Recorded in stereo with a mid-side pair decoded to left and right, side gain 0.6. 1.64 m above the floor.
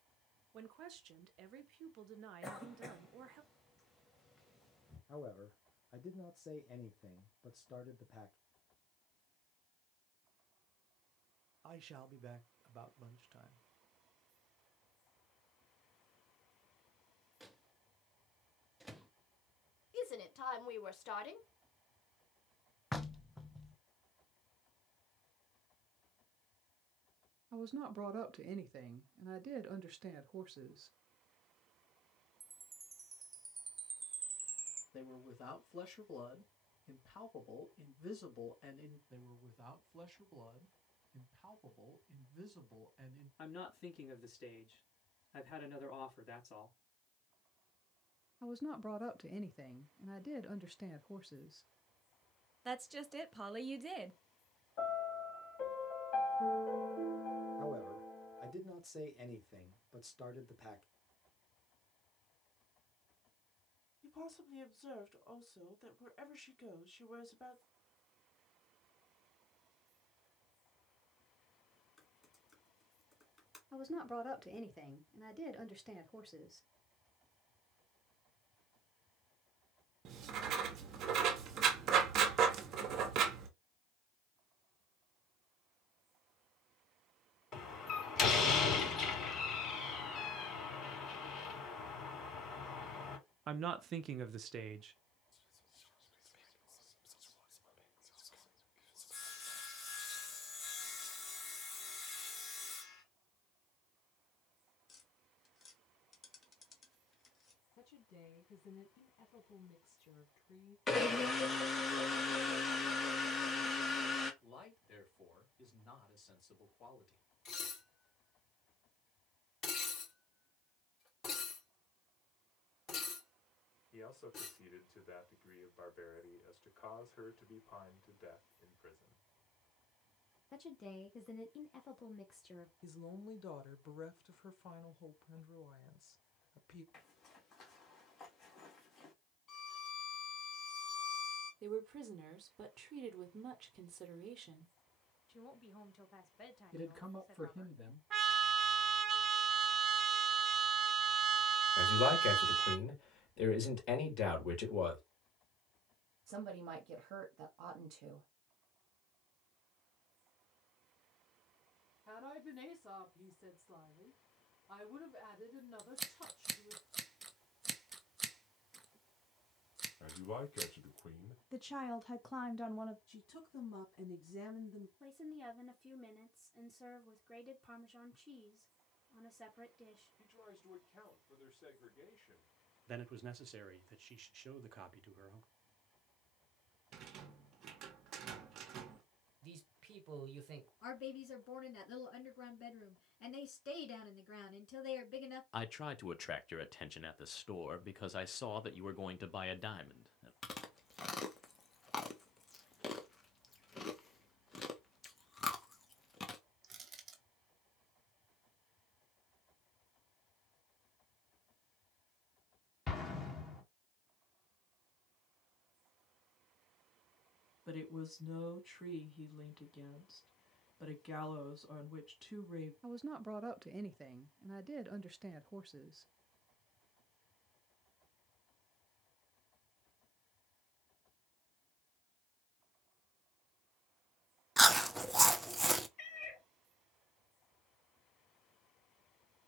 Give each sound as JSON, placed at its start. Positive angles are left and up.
{"t": 0.5, "sound": "a woman speaking", "azimuth_deg": -65, "distance_m": 0.8}
{"t": 2.4, "sound": "a cough", "azimuth_deg": 10, "distance_m": 1.8}
{"t": 5.1, "sound": "a man speaking", "azimuth_deg": 40, "distance_m": 0.8}
{"t": 11.6, "sound": "a man speaking", "azimuth_deg": -55, "distance_m": 0.8}
{"t": 17.4, "sound": "a microwave", "azimuth_deg": -5, "distance_m": 0.6}
{"t": 19.9, "sound": "a woman speaking", "azimuth_deg": 55, "distance_m": 1.1}
{"t": 22.9, "sound": "knocking", "azimuth_deg": 5, "distance_m": 0.6}
{"t": 27.5, "sound": "a woman speaking", "azimuth_deg": -55, "distance_m": 0.9}
{"t": 32.4, "sound": "a chime", "azimuth_deg": -25, "distance_m": 0.8}
{"t": 34.9, "sound": "a man speaking", "azimuth_deg": 50, "distance_m": 2.0}
{"t": 39.1, "sound": "a man speaking", "azimuth_deg": -20, "distance_m": 1.4}
{"t": 43.4, "sound": "a man speaking", "azimuth_deg": 55, "distance_m": 2.5}
{"t": 48.4, "sound": "a woman speaking", "azimuth_deg": 0, "distance_m": 0.6}
{"t": 52.6, "sound": "a woman speaking", "azimuth_deg": -15, "distance_m": 0.9}
{"t": 54.8, "sound": "a piano", "azimuth_deg": 60, "distance_m": 1.7}
{"t": 57.6, "sound": "a man speaking", "azimuth_deg": 20, "distance_m": 1.7}
{"t": 64.0, "sound": "a woman speaking", "azimuth_deg": 15, "distance_m": 1.6}
{"t": 72.0, "sound": "typing on a keyboard", "azimuth_deg": 15, "distance_m": 2.0}
{"t": 73.7, "sound": "a woman speaking", "azimuth_deg": 0, "distance_m": 1.4}
{"t": 80.0, "sound": "writing", "azimuth_deg": -55, "distance_m": 0.9}
{"t": 87.5, "sound": "a door slam", "azimuth_deg": 30, "distance_m": 3.5}
{"t": 93.5, "sound": "a man speaking", "azimuth_deg": -50, "distance_m": 0.6}
{"t": 95.3, "sound": "whispering", "azimuth_deg": 40, "distance_m": 0.8}
{"t": 99.1, "sound": "sawing", "azimuth_deg": 25, "distance_m": 2.5}
{"t": 104.9, "sound": "tapping", "azimuth_deg": 30, "distance_m": 1.6}
{"t": 107.8, "sound": "a woman speaking", "azimuth_deg": 65, "distance_m": 1.7}
{"t": 110.9, "sound": "a blender", "azimuth_deg": 20, "distance_m": 1.3}
{"t": 114.4, "sound": "a man speaking", "azimuth_deg": 45, "distance_m": 3.0}
{"t": 117.5, "sound": "dishes clattering", "azimuth_deg": 40, "distance_m": 3.0}
{"t": 123.9, "sound": "a man speaking", "azimuth_deg": 40, "distance_m": 2.5}
{"t": 130.5, "sound": "a woman speaking", "azimuth_deg": 35, "distance_m": 0.9}
{"t": 132.8, "sound": "a woman speaking", "azimuth_deg": 55, "distance_m": 1.1}
{"t": 136.9, "sound": "a zipper", "azimuth_deg": 35, "distance_m": 1.9}
{"t": 139.5, "sound": "a violin", "azimuth_deg": 35, "distance_m": 3.5}
{"t": 141.6, "sound": "a woman speaking", "azimuth_deg": -50, "distance_m": 1.1}
{"t": 145.3, "sound": "a woman speaking", "azimuth_deg": 40, "distance_m": 1.4}
{"t": 146.7, "sound": "a man speaking", "azimuth_deg": 20, "distance_m": 2.5}
{"t": 148.1, "sound": "a trumpet", "azimuth_deg": -40, "distance_m": 0.9}
{"t": 151.8, "sound": "a man speaking", "azimuth_deg": 60, "distance_m": 3.0}
{"t": 156.3, "sound": "a woman speaking", "azimuth_deg": -70, "distance_m": 1.0}
{"t": 162.1, "sound": "a woman speaking", "azimuth_deg": 25, "distance_m": 1.8}
{"t": 165.8, "sound": "scissors", "azimuth_deg": -20, "distance_m": 0.6}
{"t": 170.0, "sound": "a man speaking", "azimuth_deg": 70, "distance_m": 1.1}
{"t": 171.5, "sound": "a woman speaking", "azimuth_deg": 5, "distance_m": 0.9}
{"t": 173.1, "sound": "a woman speaking", "azimuth_deg": 60, "distance_m": 2.0}
{"t": 175.0, "sound": "a woman speaking", "azimuth_deg": 0, "distance_m": 1.3}
{"t": 180.2, "sound": "a man speaking", "azimuth_deg": 30, "distance_m": 2.0}
{"t": 182.9, "sound": "a man speaking", "azimuth_deg": -50, "distance_m": 1.0}
{"t": 186.9, "sound": "a rattle", "azimuth_deg": -55, "distance_m": 0.9}
{"t": 189.4, "sound": "a man speaking", "azimuth_deg": -60, "distance_m": 1.3}
{"t": 190.8, "sound": "a woman speaking", "azimuth_deg": 65, "distance_m": 2.0}
{"t": 195.5, "sound": "a man speaking", "azimuth_deg": 40, "distance_m": 0.7}
{"t": 200.4, "sound": "chewing", "azimuth_deg": 25, "distance_m": 1.0}
{"t": 206.6, "sound": "crushing", "azimuth_deg": -35, "distance_m": 1.1}
{"t": 212.9, "sound": "an explosion", "azimuth_deg": 25, "distance_m": 1.7}
{"t": 217.7, "sound": "a woman speaking", "azimuth_deg": 15, "distance_m": 2.0}
{"t": 222.8, "sound": "a woman speaking", "azimuth_deg": -20, "distance_m": 0.7}
{"t": 234.6, "sound": "chewing", "azimuth_deg": -5, "distance_m": 0.5}
{"t": 236.0, "sound": "a cat meowing", "azimuth_deg": 45, "distance_m": 3.0}